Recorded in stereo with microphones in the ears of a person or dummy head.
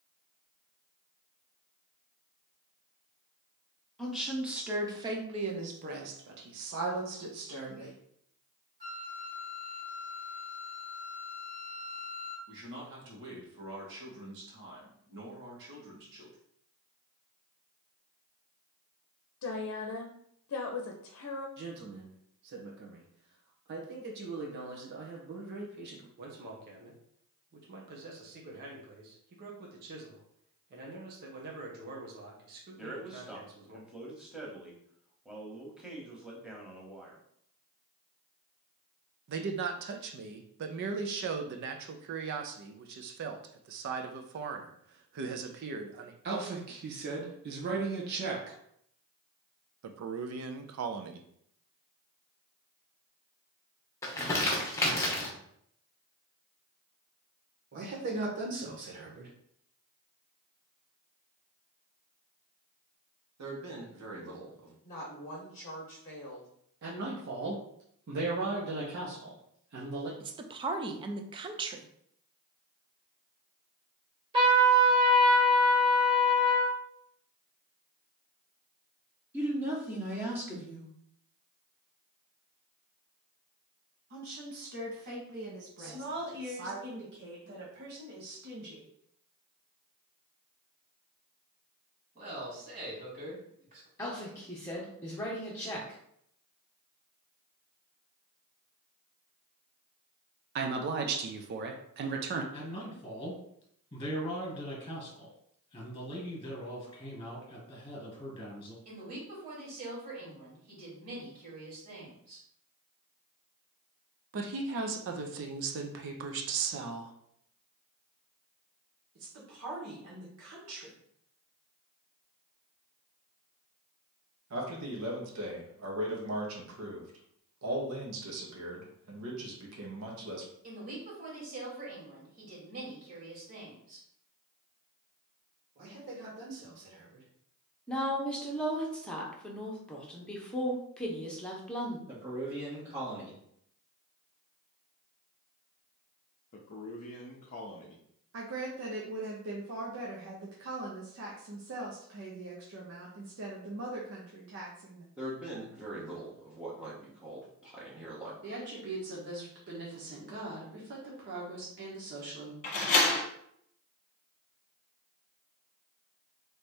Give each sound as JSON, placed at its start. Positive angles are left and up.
{"t": 4.0, "sound": "a woman speaking", "side_deg": 0, "distance_m": 1.2}
{"t": 8.8, "sound": "a flute", "side_deg": -50, "distance_m": 1.3}
{"t": 12.5, "sound": "a man speaking", "side_deg": -70, "distance_m": 1.8}
{"t": 19.4, "sound": "a woman speaking", "side_deg": 75, "distance_m": 0.6}
{"t": 21.6, "sound": "a man speaking", "side_deg": -65, "distance_m": 1.4}
{"t": 26.2, "sound": "a man speaking", "side_deg": -55, "distance_m": 1.1}
{"t": 32.8, "sound": "a man speaking", "side_deg": 0, "distance_m": 1.0}
{"t": 39.3, "sound": "a man speaking", "side_deg": -50, "distance_m": 0.6}
{"t": 46.2, "sound": "a man speaking", "side_deg": -60, "distance_m": 1.5}
{"t": 49.8, "sound": "a man speaking", "side_deg": -70, "distance_m": 0.5}
{"t": 54.0, "sound": "crumpling", "side_deg": 10, "distance_m": 1.0}
{"t": 57.7, "sound": "a man speaking", "side_deg": -50, "distance_m": 1.4}
{"t": 63.4, "sound": "a man speaking", "side_deg": -75, "distance_m": 1.4}
{"t": 64.8, "sound": "a woman speaking", "side_deg": 30, "distance_m": 1.0}
{"t": 66.8, "sound": "a man speaking", "side_deg": -50, "distance_m": 0.8}
{"t": 70.2, "sound": "a woman speaking", "side_deg": -30, "distance_m": 0.6}
{"t": 74.3, "sound": "a trumpet", "side_deg": -35, "distance_m": 1.9}
{"t": 79.3, "sound": "a woman speaking", "side_deg": -15, "distance_m": 1.5}
{"t": 84.1, "sound": "a woman speaking", "side_deg": -50, "distance_m": 1.8}
{"t": 85.8, "sound": "a woman speaking", "side_deg": -55, "distance_m": 2.0}
{"t": 92.2, "sound": "a man speaking", "side_deg": -50, "distance_m": 2.5}
{"t": 94.0, "sound": "a man speaking", "side_deg": 10, "distance_m": 0.9}
{"t": 100.5, "sound": "a man speaking", "side_deg": -60, "distance_m": 0.6}
{"t": 102.5, "sound": "a man speaking", "side_deg": 15, "distance_m": 1.9}
{"t": 108.8, "sound": "a woman speaking", "side_deg": -50, "distance_m": 2.5}
{"t": 114.3, "sound": "a woman speaking", "side_deg": -65, "distance_m": 0.8}
{"t": 119.2, "sound": "a woman speaking", "side_deg": -55, "distance_m": 1.6}
{"t": 124.5, "sound": "a man speaking", "side_deg": -85, "distance_m": 1.5}
{"t": 130.6, "sound": "a woman speaking", "side_deg": -50, "distance_m": 2.5}
{"t": 135.8, "sound": "a man speaking", "side_deg": -55, "distance_m": 2.5}
{"t": 137.9, "sound": "a woman speaking", "side_deg": 0, "distance_m": 1.1}
{"t": 142.1, "sound": "a man speaking", "side_deg": -35, "distance_m": 1.6}
{"t": 146.5, "sound": "a man speaking", "side_deg": 40, "distance_m": 0.6}
{"t": 148.3, "sound": "a woman speaking", "side_deg": -60, "distance_m": 0.8}
{"t": 155.2, "sound": "a man speaking", "side_deg": -10, "distance_m": 1.4}
{"t": 158.4, "sound": "a woman speaking", "side_deg": -45, "distance_m": 1.3}
{"t": 162.6, "sound": "a door slam", "side_deg": 35, "distance_m": 1.1}